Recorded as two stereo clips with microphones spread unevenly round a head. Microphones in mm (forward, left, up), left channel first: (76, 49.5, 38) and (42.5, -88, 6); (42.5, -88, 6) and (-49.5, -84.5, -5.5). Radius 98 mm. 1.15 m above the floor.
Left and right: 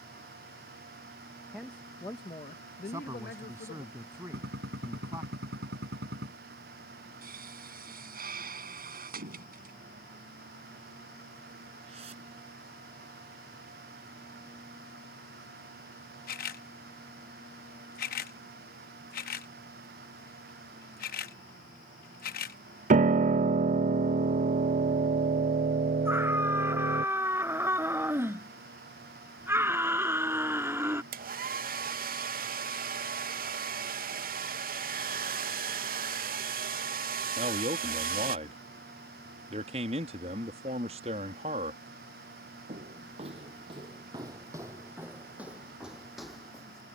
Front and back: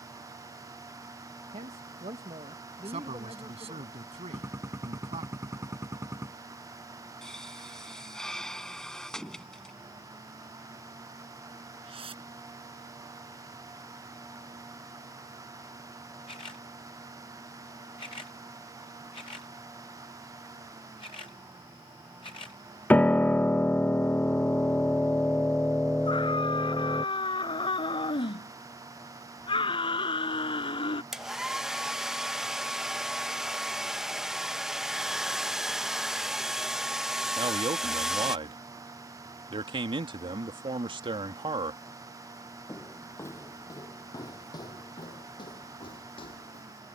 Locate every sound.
1.5 s a man speaking: 170° left; by 3.9 s 110° left
2.9 s a man speaking: straight behind
4.3 s a gunshot: 120° right
7.2 s a pop: 85° right
11.8 s a whoosh: 165° right
16.3 s a camera shutter: 65° left
22.9 s a piano: 70° right
26.1 s a scream: 30° right
31.1 s a hair dryer: 100° right
37.4 s a man speaking: 160° right
42.7 s footsteps: 65° right; by 46.8 s 5° right